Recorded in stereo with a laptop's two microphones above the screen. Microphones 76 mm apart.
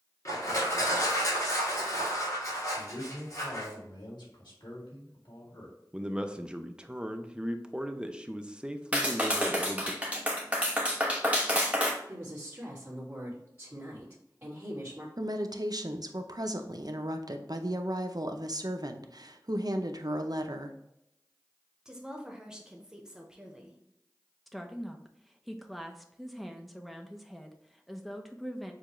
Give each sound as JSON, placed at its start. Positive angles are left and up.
{"t": 0.2, "sound": "crushing", "side_deg": 55, "distance_m": 2.5}
{"t": 2.8, "sound": "a man speaking", "side_deg": 75, "distance_m": 2.5}
{"t": 5.9, "sound": "a man speaking", "side_deg": -15, "distance_m": 0.5}
{"t": 8.9, "sound": "a clap", "side_deg": -20, "distance_m": 1.0}
{"t": 12.1, "sound": "a woman speaking", "side_deg": -35, "distance_m": 1.9}
{"t": 15.2, "sound": "a woman speaking", "side_deg": -60, "distance_m": 0.6}
{"t": 21.9, "sound": "a woman speaking", "side_deg": -10, "distance_m": 0.6}
{"t": 24.5, "sound": "a woman speaking", "side_deg": 0, "distance_m": 0.8}